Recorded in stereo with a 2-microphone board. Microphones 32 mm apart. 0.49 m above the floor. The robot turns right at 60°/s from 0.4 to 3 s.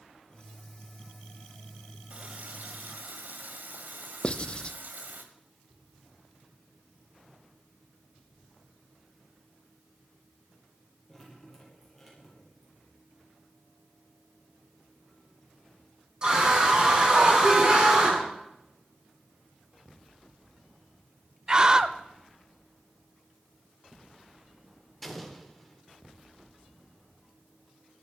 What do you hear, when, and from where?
2.1 s a running tap: 135° right, 1.4 m; by 5.2 s 80° right, 1.4 m
4.2 s writing: 30° left (ahead or behind), 0.7 m
11.1 s dripping: 5° left (ahead or behind), 8 m
16.2 s a scream: 30° right (ahead or behind), 5 m
21.5 s a scream: 25° right (ahead or behind), 0.7 m
25.0 s an explosion: centre (ahead or behind), 1.6 m